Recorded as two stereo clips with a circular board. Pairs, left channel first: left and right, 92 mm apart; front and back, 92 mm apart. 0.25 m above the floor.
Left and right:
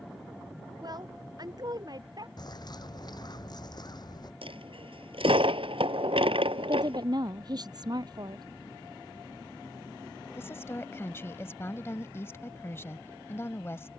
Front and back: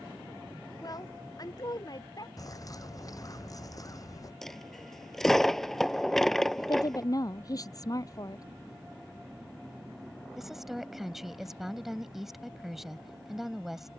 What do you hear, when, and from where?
0.8 s a woman speaking: 45° right
2.4 s a bird: 50° left
4.4 s a dropped coin: 85° right
6.6 s a woman speaking: 50° right
10.3 s a woman speaking: 95° left